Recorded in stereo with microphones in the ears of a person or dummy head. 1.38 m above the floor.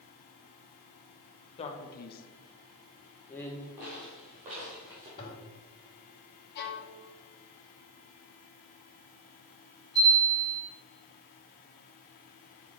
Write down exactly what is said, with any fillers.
Doctor Keeson. And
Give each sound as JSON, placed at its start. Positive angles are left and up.
{"t": 1.6, "sound": "a man speaking", "side_deg": 30, "distance_m": 0.9}
{"t": 3.8, "sound": "footsteps", "side_deg": -20, "distance_m": 2.5}
{"t": 5.2, "sound": "a toilet flushing", "side_deg": 30, "distance_m": 1.6}
{"t": 6.5, "sound": "a violin", "side_deg": 55, "distance_m": 1.4}
{"t": 9.9, "sound": "a chime", "side_deg": -75, "distance_m": 2.0}